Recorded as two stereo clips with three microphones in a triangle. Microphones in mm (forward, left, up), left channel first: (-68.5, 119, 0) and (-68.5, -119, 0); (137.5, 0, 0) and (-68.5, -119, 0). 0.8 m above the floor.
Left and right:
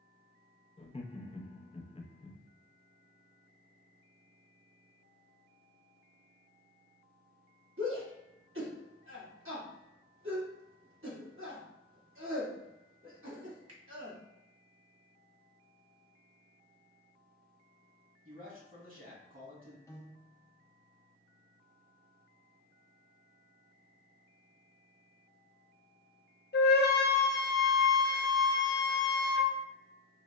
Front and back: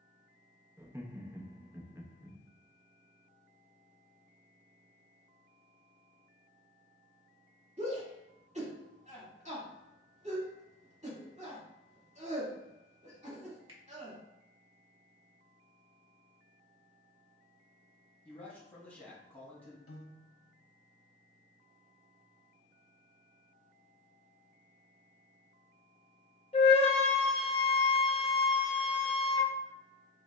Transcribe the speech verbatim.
He rushed from the shack, calling to...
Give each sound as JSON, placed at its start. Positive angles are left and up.
{"t": 0.8, "sound": "laughter", "azimuth_deg": 140, "distance_m": 0.5}
{"t": 7.8, "sound": "a shout", "azimuth_deg": -95, "distance_m": 1.6}
{"t": 13.7, "sound": "a finger snap", "azimuth_deg": -80, "distance_m": 1.1}
{"t": 18.2, "sound": "a man speaking", "azimuth_deg": -50, "distance_m": 1.5}
{"t": 19.9, "sound": "a piano", "azimuth_deg": 15, "distance_m": 0.7}
{"t": 26.5, "sound": "a flute", "azimuth_deg": 80, "distance_m": 0.6}